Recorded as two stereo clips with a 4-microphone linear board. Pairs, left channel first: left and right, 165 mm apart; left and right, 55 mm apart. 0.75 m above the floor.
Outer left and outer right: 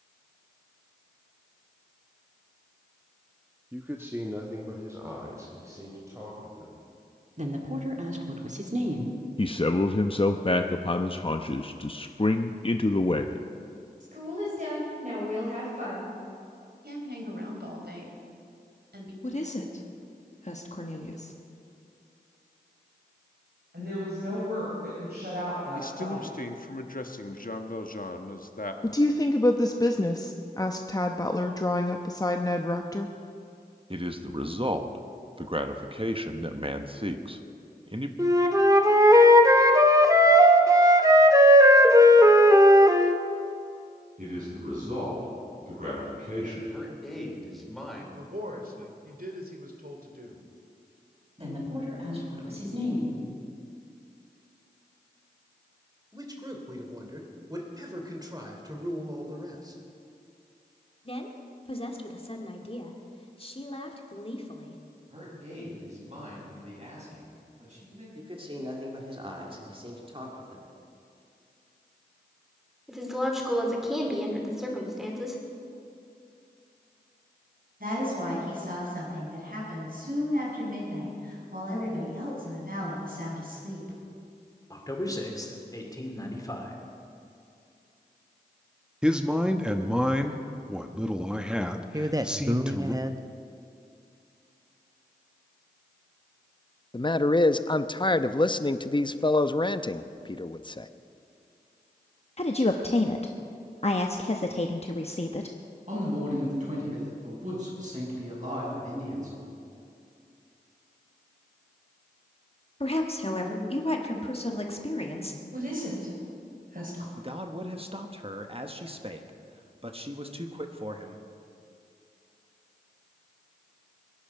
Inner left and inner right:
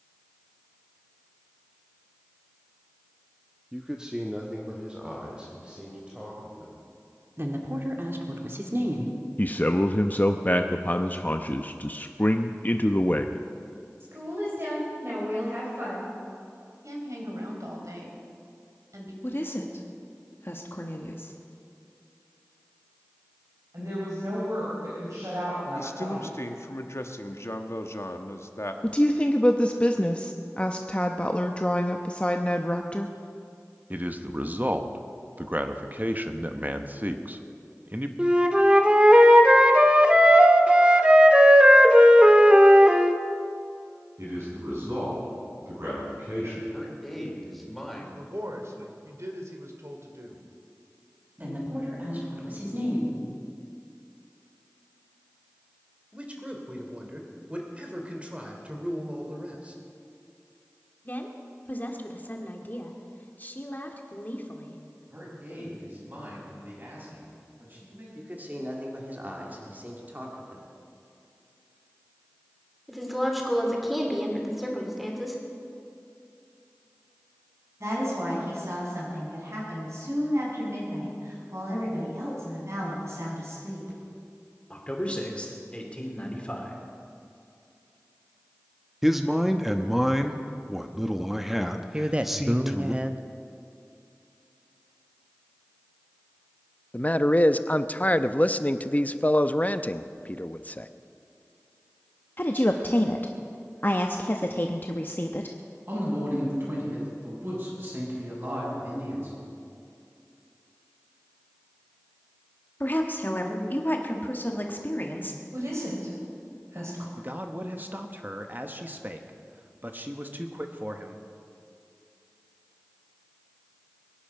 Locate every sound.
3.7 s a man speaking: 10° right (ahead or behind), 0.7 m; by 6.8 s 20° right (ahead or behind), 3 m
7.4 s a woman speaking: 45° right (ahead or behind), 1.5 m
9.4 s a man speaking: 35° left (ahead or behind), 0.6 m
14.0 s a woman speaking: 50° right (ahead or behind), 4 m
16.8 s a woman speaking: 80° right, 3 m
19.2 s a woman speaking: 45° left (ahead or behind), 1.3 m
23.7 s a woman speaking: 75° right (ahead or behind), 4 m
25.8 s a man speaking: 60° left (ahead or behind), 1.1 m
28.8 s a woman speaking: 25° left (ahead or behind), 0.7 m
33.9 s a man speaking: 35° right (ahead or behind), 0.9 m
38.2 s a flute: 20° right (ahead or behind), 0.9 m
44.2 s a man speaking: 55° right (ahead or behind), 6 m
46.7 s a man speaking: centre (ahead or behind), 3 m
48.1 s a man speaking: 60° right (ahead or behind), 2 m
51.4 s a woman speaking: 35° right (ahead or behind), 5.5 m
56.1 s a man speaking: 25° right (ahead or behind), 2.5 m
61.0 s a woman speaking: 35° left (ahead or behind), 1.7 m
65.1 s a man speaking: 45° right (ahead or behind), 6 m
68.2 s a man speaking: 30° right (ahead or behind), 2 m
72.9 s a woman speaking: centre (ahead or behind), 3 m
77.8 s a woman speaking: 60° right (ahead or behind), 6 m
84.7 s a man speaking: 20° left (ahead or behind), 2.5 m
89.0 s a man speaking: 5° right (ahead or behind), 0.7 m
91.9 s a man speaking: 20° right (ahead or behind), 0.6 m
96.9 s a man speaking: 30° left (ahead or behind), 0.5 m
102.4 s a woman speaking: 40° left (ahead or behind), 0.7 m
105.9 s a man speaking: 50° right (ahead or behind), 6.5 m
112.8 s a woman speaking: 35° left (ahead or behind), 1.7 m
115.5 s a woman speaking: 60° right (ahead or behind), 4.5 m
117.2 s a man speaking: 35° right (ahead or behind), 1.1 m